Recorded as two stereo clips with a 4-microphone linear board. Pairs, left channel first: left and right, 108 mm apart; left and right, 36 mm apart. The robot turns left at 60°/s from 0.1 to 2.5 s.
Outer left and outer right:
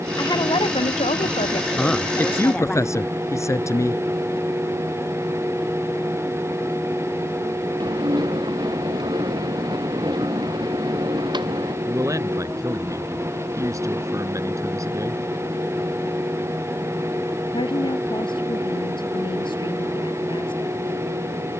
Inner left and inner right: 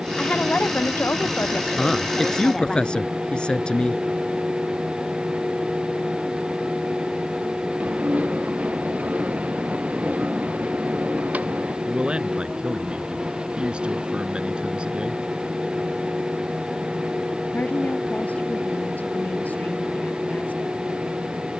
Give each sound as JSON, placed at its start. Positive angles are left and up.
{"t": 0.2, "sound": "a woman speaking", "azimuth_deg": 150}
{"t": 1.8, "sound": "a man speaking", "azimuth_deg": 180}
{"t": 7.8, "sound": "dishes clattering", "side_deg": -45}
{"t": 11.8, "sound": "a man speaking", "side_deg": -30}
{"t": 17.5, "sound": "a woman speaking", "side_deg": 50}